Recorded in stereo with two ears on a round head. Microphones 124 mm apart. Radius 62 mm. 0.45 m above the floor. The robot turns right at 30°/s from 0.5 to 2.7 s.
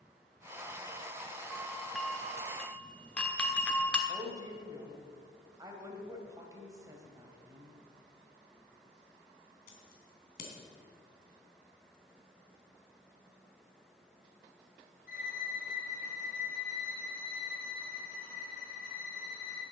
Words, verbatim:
I wonder what Poppy says about him.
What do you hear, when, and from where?
1.5 s a doorbell: 5° right (ahead or behind), 1.2 m; by 4.0 s 10° left (ahead or behind), 1.2 m
4.1 s a woman speaking: 25° right (ahead or behind), 2.0 m
9.7 s scissors: 70° left (ahead or behind), 3 m
15.1 s a violin: 75° left (ahead or behind), 4.5 m